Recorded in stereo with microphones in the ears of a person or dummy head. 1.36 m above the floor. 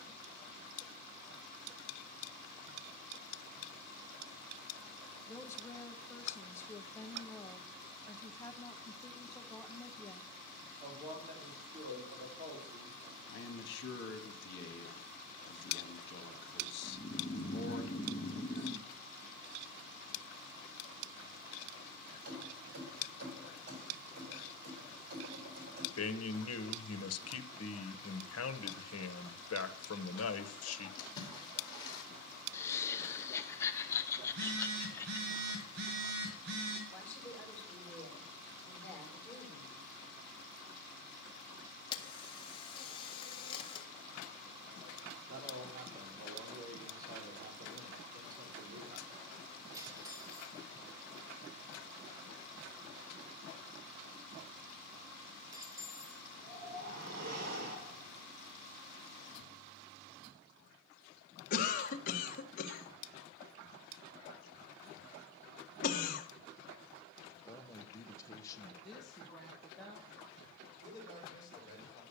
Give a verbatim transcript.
Those rare persons who have been in the world and who have not completely forgotten it yet. Of one that is good but opposed. I am assured of the aid of the angelic hosts. Lord, Banyan knew he must keep the impounded hand back from the knife she... Why should the others be there? We have to do it. Not all happened, but one way inside of half a minute. That's something to do. This is where I have to go.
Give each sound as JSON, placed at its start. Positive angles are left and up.
{"t": 5.3, "sound": "a woman speaking", "side_deg": 20, "distance_m": 1.2}
{"t": 10.8, "sound": "a man speaking", "side_deg": -35, "distance_m": 4.0}
{"t": 13.3, "sound": "a man speaking", "side_deg": 70, "distance_m": 1.7}
{"t": 16.8, "sound": "snoring", "side_deg": 25, "distance_m": 0.7}
{"t": 22.2, "sound": "keys jangling", "side_deg": -50, "distance_m": 4.0}
{"t": 26.0, "sound": "a man speaking", "side_deg": 75, "distance_m": 1.0}
{"t": 31.0, "sound": "a splash", "side_deg": 30, "distance_m": 3.0}
{"t": 32.5, "sound": "laughter", "side_deg": 20, "distance_m": 0.8}
{"t": 34.2, "sound": "a phone buzzing", "side_deg": -60, "distance_m": 3.5}
{"t": 36.9, "sound": "a woman speaking", "side_deg": 10, "distance_m": 4.5}
{"t": 41.9, "sound": "a camera shutter", "side_deg": 35, "distance_m": 1.6}
{"t": 45.3, "sound": "a man speaking", "side_deg": -45, "distance_m": 3.5}
{"t": 49.7, "sound": "cutlery clinking", "side_deg": -15, "distance_m": 2.0}
{"t": 56.3, "sound": "a whoosh", "side_deg": -50, "distance_m": 3.5}
{"t": 61.5, "sound": "a cough", "side_deg": 45, "distance_m": 1.2}
{"t": 67.4, "sound": "a man speaking", "side_deg": 25, "distance_m": 1.2}
{"t": 68.8, "sound": "a woman speaking", "side_deg": 5, "distance_m": 1.7}
{"t": 70.8, "sound": "a man speaking", "side_deg": 25, "distance_m": 5.5}